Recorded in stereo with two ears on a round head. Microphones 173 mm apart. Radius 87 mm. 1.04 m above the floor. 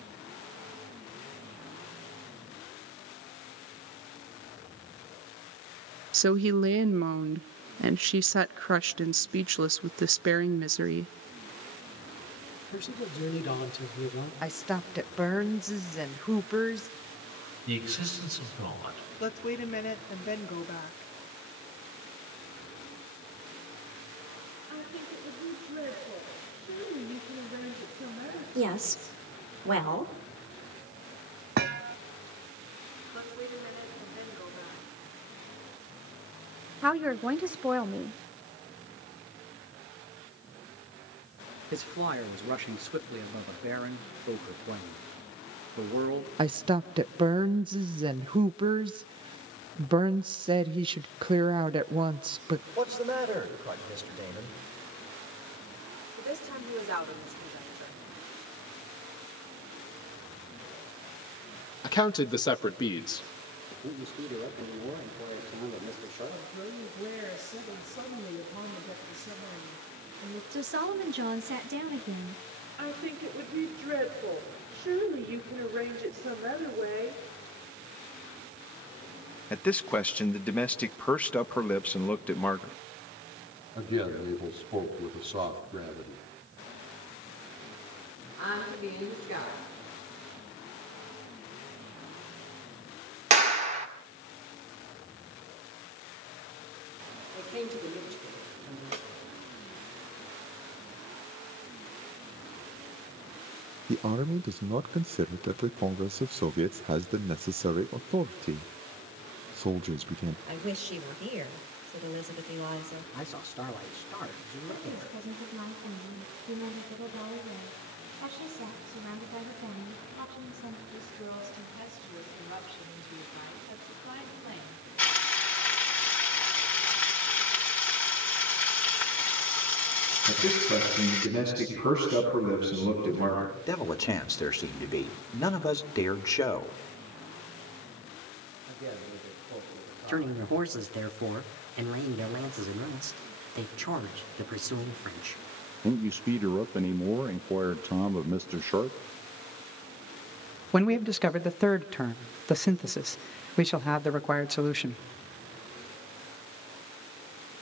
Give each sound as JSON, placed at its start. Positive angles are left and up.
{"t": 6.1, "sound": "a woman speaking", "side_deg": -70, "distance_m": 0.5}
{"t": 12.7, "sound": "a man speaking", "side_deg": 50, "distance_m": 3.0}
{"t": 14.4, "sound": "a woman speaking", "side_deg": 0, "distance_m": 1.1}
{"t": 17.7, "sound": "a man speaking", "side_deg": -85, "distance_m": 7.5}
{"t": 19.2, "sound": "a woman speaking", "side_deg": 40, "distance_m": 1.2}
{"t": 24.7, "sound": "a woman speaking", "side_deg": -50, "distance_m": 9.0}
{"t": 28.6, "sound": "a woman speaking", "side_deg": -75, "distance_m": 3.5}
{"t": 31.6, "sound": "a thud", "side_deg": -50, "distance_m": 0.8}
{"t": 33.1, "sound": "a woman speaking", "side_deg": -65, "distance_m": 10.0}
{"t": 36.8, "sound": "a woman speaking", "side_deg": -5, "distance_m": 0.9}
{"t": 41.7, "sound": "a man speaking", "side_deg": -65, "distance_m": 1.4}
{"t": 46.4, "sound": "a woman speaking", "side_deg": -25, "distance_m": 0.6}
{"t": 52.8, "sound": "a man speaking", "side_deg": -25, "distance_m": 5.0}
{"t": 56.2, "sound": "a woman speaking", "side_deg": -80, "distance_m": 4.5}
{"t": 61.8, "sound": "a man speaking", "side_deg": 20, "distance_m": 1.2}
{"t": 63.8, "sound": "a man speaking", "side_deg": -35, "distance_m": 3.0}
{"t": 66.3, "sound": "a woman speaking", "side_deg": -65, "distance_m": 7.0}
{"t": 70.5, "sound": "a woman speaking", "side_deg": -55, "distance_m": 1.6}
{"t": 72.8, "sound": "a woman speaking", "side_deg": -55, "distance_m": 2.5}
{"t": 79.5, "sound": "a man speaking", "side_deg": 5, "distance_m": 1.0}
{"t": 83.8, "sound": "a man speaking", "side_deg": -30, "distance_m": 6.0}
{"t": 88.4, "sound": "a woman speaking", "side_deg": -85, "distance_m": 9.5}
{"t": 93.3, "sound": "a clap", "side_deg": -35, "distance_m": 2.5}
{"t": 97.3, "sound": "a man speaking", "side_deg": -35, "distance_m": 9.0}
{"t": 98.9, "sound": "a snare drum", "side_deg": -35, "distance_m": 1.4}
{"t": 103.9, "sound": "a man speaking", "side_deg": -30, "distance_m": 0.8}
{"t": 110.5, "sound": "a woman speaking", "side_deg": -40, "distance_m": 3.5}
{"t": 113.1, "sound": "a man speaking", "side_deg": 5, "distance_m": 2.5}
{"t": 114.7, "sound": "a woman speaking", "side_deg": -80, "distance_m": 7.0}
{"t": 120.9, "sound": "a woman speaking", "side_deg": -65, "distance_m": 8.5}
{"t": 125.0, "sound": "frying", "side_deg": 10, "distance_m": 3.5}
{"t": 130.3, "sound": "a man speaking", "side_deg": -60, "distance_m": 9.0}
{"t": 133.7, "sound": "a man speaking", "side_deg": 20, "distance_m": 1.6}
{"t": 138.7, "sound": "a man speaking", "side_deg": -65, "distance_m": 6.0}
{"t": 140.1, "sound": "a man speaking", "side_deg": -85, "distance_m": 2.0}
{"t": 145.8, "sound": "a man speaking", "side_deg": -15, "distance_m": 0.7}
{"t": 150.7, "sound": "a man speaking", "side_deg": 0, "distance_m": 1.1}